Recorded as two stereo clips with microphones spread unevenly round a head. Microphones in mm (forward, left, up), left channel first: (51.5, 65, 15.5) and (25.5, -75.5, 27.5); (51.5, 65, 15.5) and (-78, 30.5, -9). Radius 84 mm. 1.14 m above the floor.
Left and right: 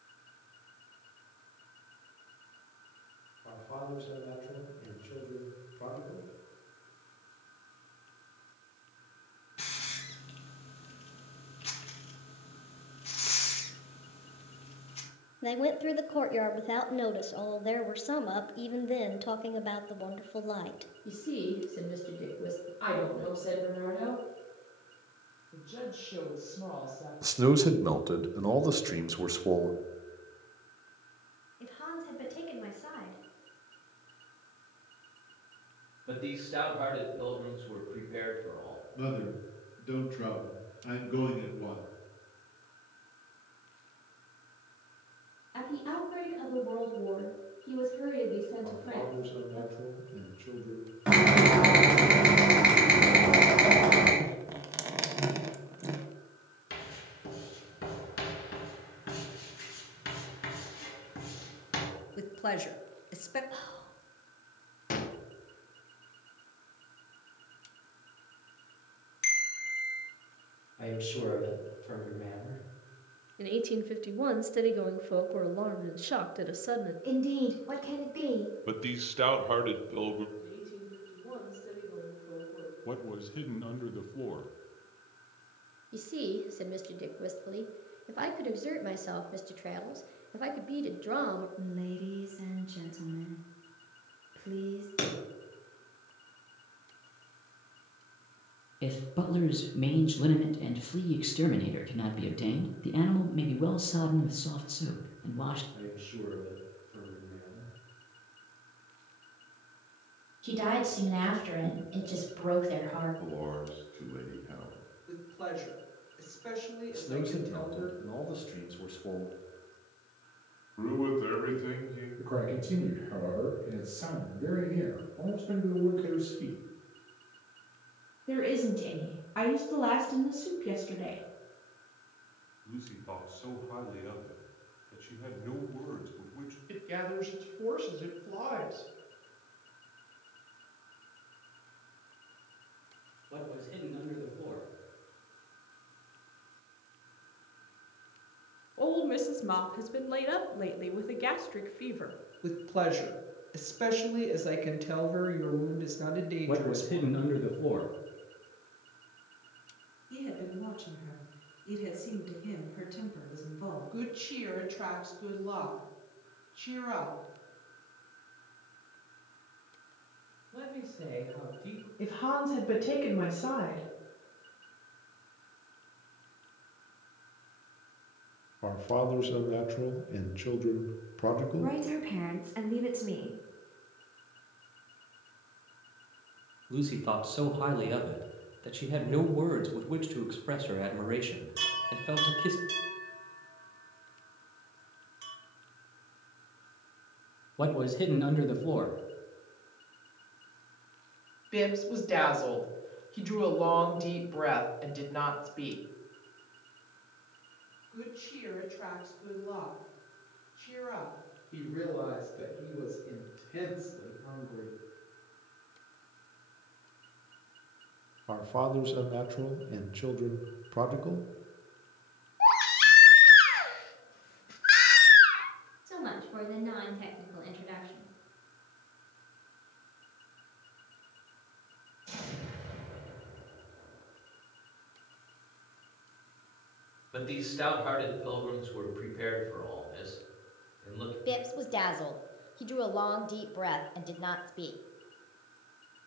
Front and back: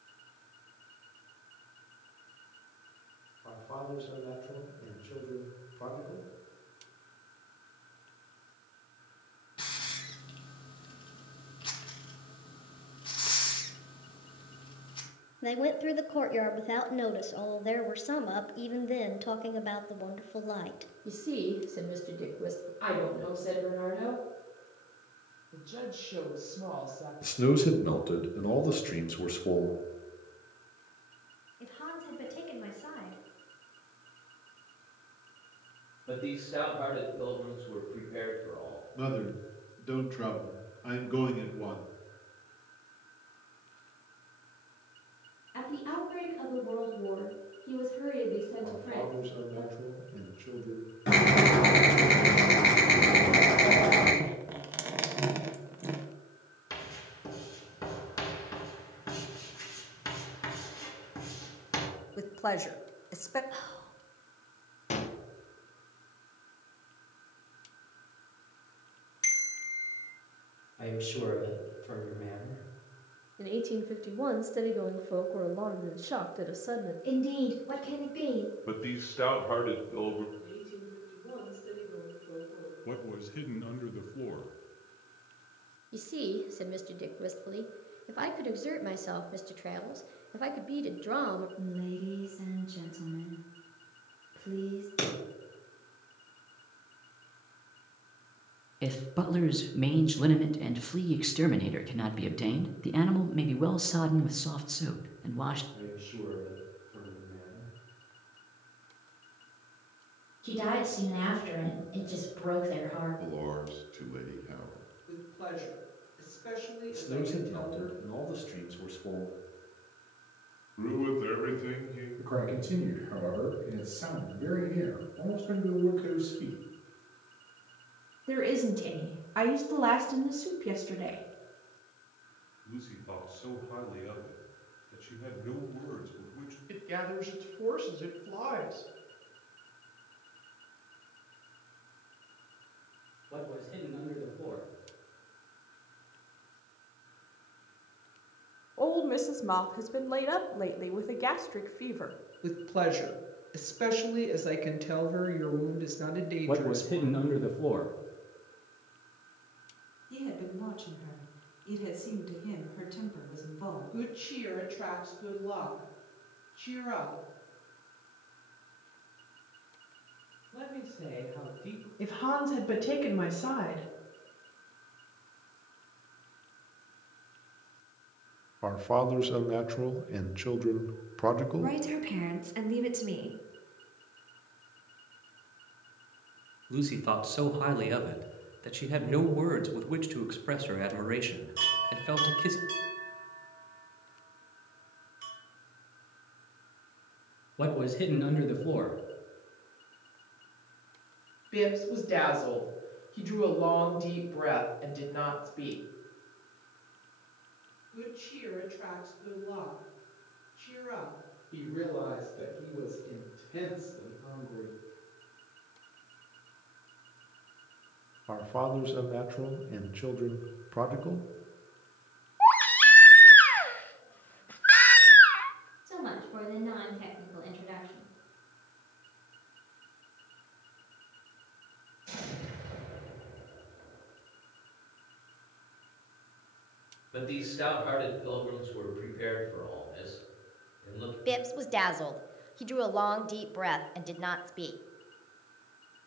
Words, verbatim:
Our fathers are natural and children prodigal. They went through the courtyard without notice, although there were some up, even then, talking about the wonderful light. "You see," said Mister Dickwist. "I don't know," said Bernardo. The judge showed small sac- The snows had melted, and all the streams were swollen. If Hans had but taken my side. But these stout-hearted pilgrims were prepared for all. "Mother, don't trouble. I am going at once." At the outbreak of the World War, he was hurriedly sent Our to France. Fathers are natural and children. With pleasure, especially. I am sure of it, from your manner. In eighteen fifty-one, steady-going folk were alarmed and shocked at a sudden... Indeed, what can it be? But these stout-hearted pilgrims... In eighteen fifty-one, steady-going folk were... What was hidden under the floor? "You see," said Mister Dick wistfully, "if I could exert myself, Mister Traddles, if I could beat a drum..." Ladies and gentlemen, please... If Butler's mange, liniment, and flea exterminator cannot be obtained, the animal may be well sodden with soft soap and washed... I am sure of it, from your manner. He died soon after, and it just broke their heart. Ours to Lady Howard. With pleasure, especially as I can tell her... and all the streams were swollen. Through with everything he... The cry continued, however, and it sounded very near, almost under the woodcutter's feet. "There isn't any. I used the last in the soup yesterday." Lucy thought so highly of it that she had no words with which... It gathers its force as it flies. What was hidden under the floor? "Old Missus Moth has been laid up lately with a gastric fever." "With pleasure, especially as I can tell her your wound is not a dangerous one." What was hidden under the floor? He had been watching her. It had seemed to him her temper was involved. Good cheer attracts good luck. Cheer up." Let me say how deep... If Hans had but taken my side. Our fathers unnatural and children prodigal. Write to her parents and leave it to me. Lucy thought so highly of it that she had no words with which to express her admiration, and fell to kiss... What was hidden under the floor? Bibbs was dazzled. He drew a long, deep breath and did not speak. Good cheer attracts good luck. Cheer up. He realized that he was intensely hungry. Our fathers unnatural and children prodigal. So much for the non-technical introduction. But these stout-hearted pilgrims were prepared for all this, and look... Bibbs was dazzled. He drew a long, deep breath and did not speak.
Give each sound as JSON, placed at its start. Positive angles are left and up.
{"t": 3.4, "sound": "a man speaking", "azimuth_deg": 60, "distance_m": 3.5}
{"t": 9.6, "sound": "a hiss", "azimuth_deg": 65, "distance_m": 0.9}
{"t": 15.4, "sound": "a woman speaking", "azimuth_deg": 50, "distance_m": 0.5}
{"t": 21.1, "sound": "a woman speaking", "azimuth_deg": 125, "distance_m": 1.0}
{"t": 22.8, "sound": "a woman speaking", "azimuth_deg": 35, "distance_m": 3.0}
{"t": 25.5, "sound": "a woman speaking", "azimuth_deg": 155, "distance_m": 1.4}
{"t": 27.2, "sound": "a man speaking", "azimuth_deg": -35, "distance_m": 0.7}
{"t": 31.6, "sound": "a woman speaking", "azimuth_deg": 45, "distance_m": 1.3}
{"t": 36.1, "sound": "a man speaking", "azimuth_deg": -65, "distance_m": 2.0}
{"t": 39.0, "sound": "a man speaking", "azimuth_deg": 90, "distance_m": 1.6}
{"t": 45.5, "sound": "a woman speaking", "azimuth_deg": 25, "distance_m": 3.0}
{"t": 48.6, "sound": "a man speaking", "azimuth_deg": -155, "distance_m": 1.2}
{"t": 51.1, "sound": "typing on a keyboard", "azimuth_deg": -15, "distance_m": 3.0}
{"t": 54.2, "sound": "dripping", "azimuth_deg": -160, "distance_m": 0.5}
{"t": 56.7, "sound": "writing", "azimuth_deg": 70, "distance_m": 2.0}
{"t": 62.2, "sound": "a woman speaking", "azimuth_deg": 90, "distance_m": 0.7}
{"t": 63.5, "sound": "whispering", "azimuth_deg": -155, "distance_m": 0.9}
{"t": 64.9, "sound": "a gunshot", "azimuth_deg": 55, "distance_m": 0.6}
{"t": 69.2, "sound": "a bell", "azimuth_deg": 80, "distance_m": 1.2}
{"t": 70.8, "sound": "a man speaking", "azimuth_deg": 45, "distance_m": 3.0}
{"t": 73.4, "sound": "a woman speaking", "azimuth_deg": -105, "distance_m": 0.6}
{"t": 77.0, "sound": "a woman speaking", "azimuth_deg": -30, "distance_m": 2.0}
{"t": 78.7, "sound": "a man speaking", "azimuth_deg": -65, "distance_m": 0.7}
{"t": 80.4, "sound": "a woman speaking", "azimuth_deg": 5, "distance_m": 3.5}
{"t": 82.8, "sound": "a man speaking", "azimuth_deg": 25, "distance_m": 0.6}
{"t": 85.9, "sound": "a woman speaking", "azimuth_deg": -145, "distance_m": 0.6}
{"t": 91.6, "sound": "a woman speaking", "azimuth_deg": -125, "distance_m": 0.8}
{"t": 95.0, "sound": "breaking glass", "azimuth_deg": 45, "distance_m": 2.0}
{"t": 98.8, "sound": "a man speaking", "azimuth_deg": 110, "distance_m": 0.7}
{"t": 105.7, "sound": "a man speaking", "azimuth_deg": -95, "distance_m": 3.0}
{"t": 110.4, "sound": "a woman speaking", "azimuth_deg": -60, "distance_m": 2.0}
{"t": 113.2, "sound": "a man speaking", "azimuth_deg": 180, "distance_m": 1.1}
{"t": 115.1, "sound": "a woman speaking", "azimuth_deg": -10, "distance_m": 4.0}
{"t": 116.9, "sound": "a man speaking", "azimuth_deg": 40, "distance_m": 0.9}
{"t": 120.8, "sound": "a man speaking", "azimuth_deg": 25, "distance_m": 2.0}
{"t": 122.2, "sound": "a man speaking", "azimuth_deg": -150, "distance_m": 2.0}
{"t": 128.3, "sound": "a woman speaking", "azimuth_deg": 150, "distance_m": 1.7}
{"t": 132.7, "sound": "a man speaking", "azimuth_deg": 5, "distance_m": 2.5}
{"t": 136.7, "sound": "a woman speaking", "azimuth_deg": -145, "distance_m": 1.6}
{"t": 143.3, "sound": "a man speaking", "azimuth_deg": -75, "distance_m": 3.0}
{"t": 148.8, "sound": "a woman speaking", "azimuth_deg": 85, "distance_m": 0.8}
{"t": 152.4, "sound": "a woman speaking", "azimuth_deg": -150, "distance_m": 1.0}
{"t": 156.5, "sound": "a man speaking", "azimuth_deg": 80, "distance_m": 0.8}
{"t": 160.1, "sound": "a woman speaking", "azimuth_deg": 65, "distance_m": 3.5}
{"t": 163.9, "sound": "a woman speaking", "azimuth_deg": -45, "distance_m": 2.5}
{"t": 170.5, "sound": "a man speaking", "azimuth_deg": -40, "distance_m": 4.0}
{"t": 172.0, "sound": "a woman speaking", "azimuth_deg": 55, "distance_m": 1.3}
{"t": 178.6, "sound": "a man speaking", "azimuth_deg": 115, "distance_m": 0.7}
{"t": 181.6, "sound": "a woman speaking", "azimuth_deg": 180, "distance_m": 1.1}
{"t": 186.7, "sound": "a man speaking", "azimuth_deg": -160, "distance_m": 0.9}
{"t": 191.6, "sound": "a chime", "azimuth_deg": -120, "distance_m": 1.9}
{"t": 197.6, "sound": "a man speaking", "azimuth_deg": 20, "distance_m": 1.1}
{"t": 201.5, "sound": "a woman speaking", "azimuth_deg": -5, "distance_m": 2.0}
{"t": 207.9, "sound": "a woman speaking", "azimuth_deg": 20, "distance_m": 4.0}
{"t": 211.5, "sound": "a woman speaking", "azimuth_deg": 60, "distance_m": 4.0}
{"t": 218.3, "sound": "a man speaking", "azimuth_deg": -115, "distance_m": 0.6}
{"t": 222.4, "sound": "a baby crying", "azimuth_deg": 95, "distance_m": 0.5}
{"t": 225.9, "sound": "a woman speaking", "azimuth_deg": -125, "distance_m": 1.8}
{"t": 232.1, "sound": "an explosion", "azimuth_deg": -155, "distance_m": 1.8}
{"t": 237.1, "sound": "a man speaking", "azimuth_deg": -5, "distance_m": 4.0}
{"t": 241.3, "sound": "a woman speaking", "azimuth_deg": 115, "distance_m": 0.7}